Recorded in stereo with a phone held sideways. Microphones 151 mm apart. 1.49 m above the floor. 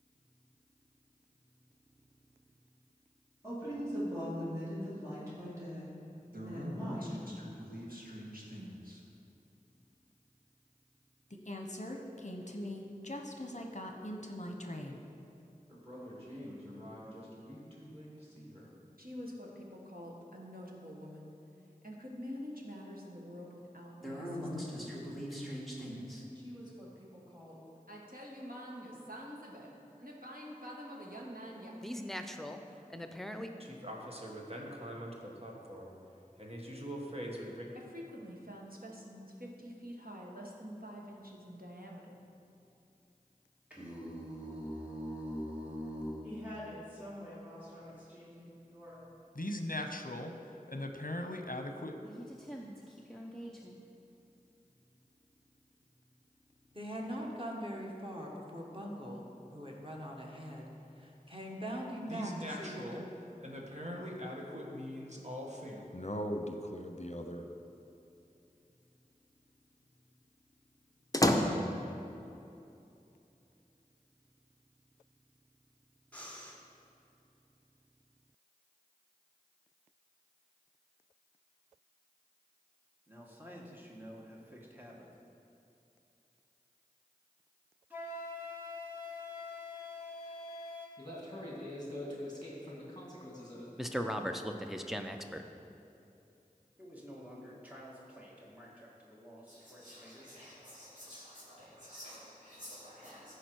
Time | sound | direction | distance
3.4 | a woman speaking | 20° right (ahead or behind) | 3.5 m
6.3 | a man speaking | 75° right (ahead or behind) | 1.7 m
11.3 | a woman speaking | 50° left (ahead or behind) | 0.9 m
15.7 | a man speaking | 40° right (ahead or behind) | 2.5 m
19.0 | a woman speaking | 80° right | 1.3 m
24.0 | a man speaking | centre (ahead or behind) | 1.9 m
26.4 | a woman speaking | 30° right (ahead or behind) | 2.5 m
27.9 | a woman speaking | 75° right (ahead or behind) | 1.5 m
31.8 | a man speaking | centre (ahead or behind) | 0.5 m
33.6 | a man speaking | 45° right (ahead or behind) | 1.2 m
37.8 | a woman speaking | 80° right | 1.2 m
43.7 | singing | 10° right (ahead or behind) | 2 m
46.2 | a woman speaking | 15° right (ahead or behind) | 3.5 m
49.4 | a man speaking | 70° left (ahead or behind) | 0.7 m
52.0 | a woman speaking | centre (ahead or behind) | 0.6 m
56.8 | a woman speaking | 35° right (ahead or behind) | 1.2 m
62.1 | a man speaking | 50° right (ahead or behind) | 1.3 m
65.9 | a man speaking | 50° left (ahead or behind) | 0.6 m
71.1 | a door slam | 25° left (ahead or behind) | 0.6 m
76.1 | breathing | 10° left (ahead or behind) | 1.2 m
83.1 | a man speaking | 15° right (ahead or behind) | 1.3 m
87.9 | a flute | 15° right (ahead or behind) | 1.1 m
91.0 | a man speaking | 25° left (ahead or behind) | 2 m
93.8 | a man speaking | centre (ahead or behind) | 0.6 m
96.8 | a man speaking | 10° right (ahead or behind) | 1.7 m
99.5 | whispering | 55° right (ahead or behind) | 2.5 m